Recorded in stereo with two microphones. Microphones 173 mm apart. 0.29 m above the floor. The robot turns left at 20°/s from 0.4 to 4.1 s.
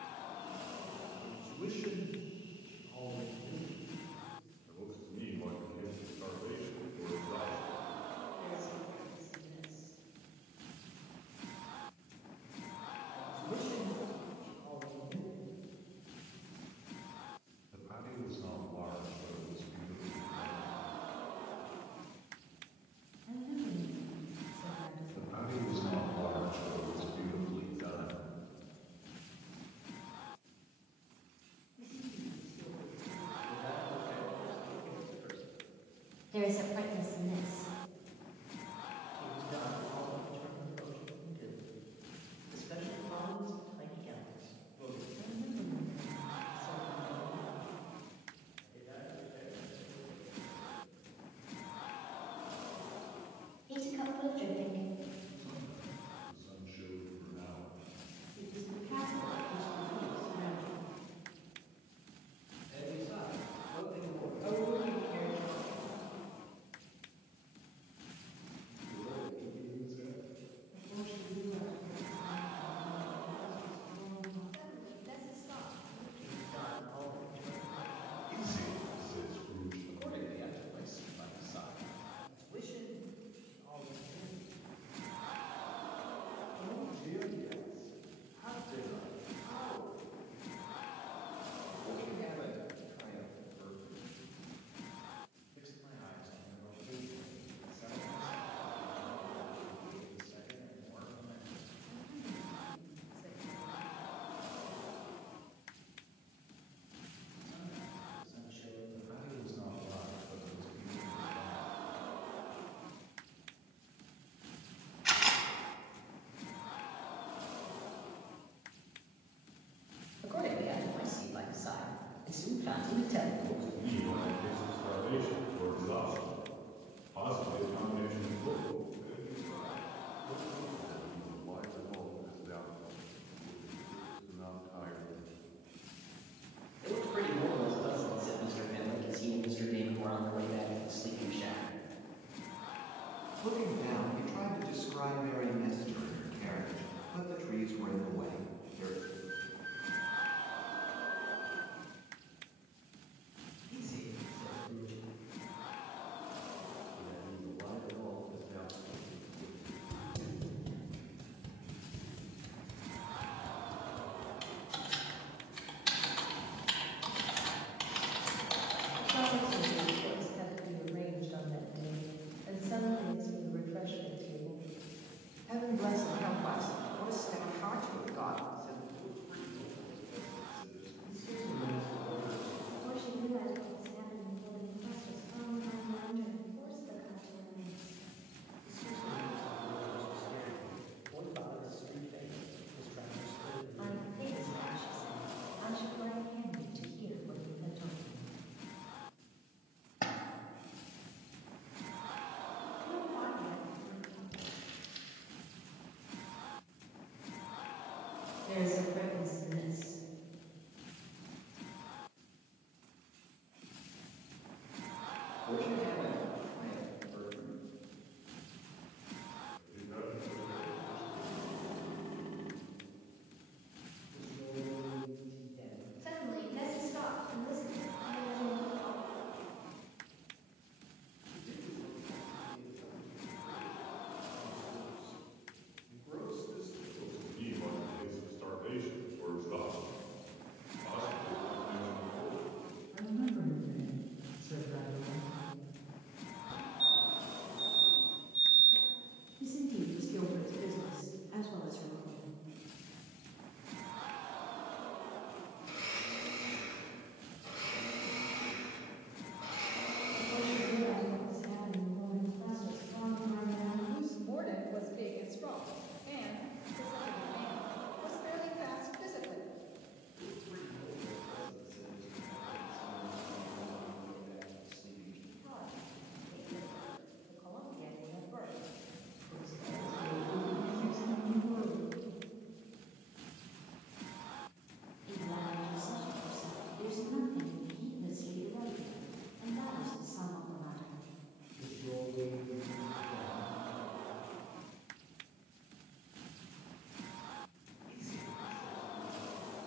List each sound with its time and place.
1.1 s a man speaking: 130° left, 1.5 m; by 3.7 s 80° left, 1.5 m
4.7 s a man speaking: 15° left (ahead or behind), 1.1 m
8.4 s a woman speaking: 35° left (ahead or behind), 1.5 m
13.1 s a man speaking: 20° left (ahead or behind), 1.1 m
17.7 s a man speaking: centre (ahead or behind), 1.4 m
23.3 s a woman speaking: 30° right (ahead or behind), 1.1 m
25.1 s a man speaking: 30° left (ahead or behind), 1.2 m
31.8 s a woman speaking: 55° left (ahead or behind), 1.7 m
33.4 s a man speaking: 5° right (ahead or behind), 1.4 m
36.3 s a woman speaking: 10° right (ahead or behind), 1.4 m
39.1 s a man speaking: 30° left (ahead or behind), 1.7 m
45.2 s a woman speaking: 25° left (ahead or behind), 0.9 m
48.6 s a man speaking: 15° left (ahead or behind), 1.6 m
53.7 s a woman speaking: 40° left (ahead or behind), 1.8 m
55.4 s a man speaking: 20° right (ahead or behind), 1.3 m
58.4 s a woman speaking: 50° left (ahead or behind), 2 m
62.7 s a man speaking: 45° left (ahead or behind), 1.9 m
64.4 s a woman speaking: 50° left (ahead or behind), 1.4 m
68.7 s a man speaking: 65° left (ahead or behind), 2 m
70.7 s a woman speaking: 45° left (ahead or behind), 1.7 m
74.5 s a woman speaking: 20° right (ahead or behind), 1.3 m
76.2 s a man speaking: 10° right (ahead or behind), 1.2 m
78.3 s a man speaking: 20° right (ahead or behind), 1.2 m
79.9 s a man speaking: 30° left (ahead or behind), 1.2 m
82.1 s a man speaking: 25° right (ahead or behind), 1.0 m
86.5 s a man speaking: 15° left (ahead or behind), 2.0 m
91.7 s a man speaking: 30° left (ahead or behind), 1.0 m
95.5 s a man speaking: 30° left (ahead or behind), 1.3 m
101.9 s a woman speaking: centre (ahead or behind), 0.9 m
107.5 s a man speaking: 45° left (ahead or behind), 2.0 m
108.9 s a man speaking: 25° right (ahead or behind), 1.3 m
115.0 s a camera shutter: centre (ahead or behind), 0.7 m
120.2 s a man speaking: 15° right (ahead or behind), 1.2 m
123.4 s a man speaking: 20° right (ahead or behind), 1.5 m
129.0 s a man speaking: 10° left (ahead or behind), 2 m
130.8 s a man speaking: 15° left (ahead or behind), 1.2 m
136.8 s a man speaking: 5° right (ahead or behind), 1.1 m
143.4 s a man speaking: 30° left (ahead or behind), 1.8 m
149.0 s a flute: 10° left (ahead or behind), 0.9 m
153.7 s a man speaking: 10° left (ahead or behind), 2 m
157.0 s a man speaking: 20° right (ahead or behind), 1.2 m
158.7 s tape being pulled: 30° right (ahead or behind), 0.9 m
164.4 s typing on a keyboard: 5° left (ahead or behind), 0.9 m
169.0 s a woman speaking: 15° right (ahead or behind), 1.4 m
175.5 s a man speaking: 5° left (ahead or behind), 0.9 m
178.9 s a man speaking: 30° left (ahead or behind), 1.5 m
181.1 s a man speaking: 45° left (ahead or behind), 2 m
182.7 s a woman speaking: 5° right (ahead or behind), 1.3 m
188.7 s a man speaking: 30° right (ahead or behind), 1.1 m
193.8 s a woman speaking: 25° left (ahead or behind), 1.0 m
200.0 s a splash: 50° left (ahead or behind), 0.5 m
202.6 s a woman speaking: 35° left (ahead or behind), 2 m
204.3 s crumpling: 35° right (ahead or behind), 0.9 m
208.5 s a woman speaking: 60° left (ahead or behind), 2 m
215.3 s a man speaking: 40° left (ahead or behind), 1.3 m
219.5 s a man speaking: 20° left (ahead or behind), 1.5 m
221.2 s a gunshot: 35° right (ahead or behind), 0.5 m
224.1 s a man speaking: 40° left (ahead or behind), 1.3 m
226.0 s a woman speaking: 10° left (ahead or behind), 2.0 m
231.3 s a man speaking: 5° left (ahead or behind), 1.2 m
236.9 s a man speaking: 50° left (ahead or behind), 1.5 m
242.9 s a woman speaking: 15° right (ahead or behind), 1.6 m
246.5 s a fire alarm: 25° right (ahead or behind), 2.0 m
249.4 s a woman speaking: 45° left (ahead or behind), 1.8 m
255.6 s a blender: 25° left (ahead or behind), 1.2 m
260.1 s a woman speaking: 35° left (ahead or behind), 1.1 m
263.9 s a woman speaking: 20° left (ahead or behind), 0.9 m
270.1 s a man speaking: 10° left (ahead or behind), 1.4 m
275.3 s a woman speaking: 20° left (ahead or behind), 1.2 m
278.9 s a woman speaking: 15° left (ahead or behind), 1.3 m
285.1 s a woman speaking: 30° left (ahead or behind), 1.7 m
291.6 s a man speaking: 50° left (ahead or behind), 2.5 m
297.9 s a man speaking: 40° left (ahead or behind), 2 m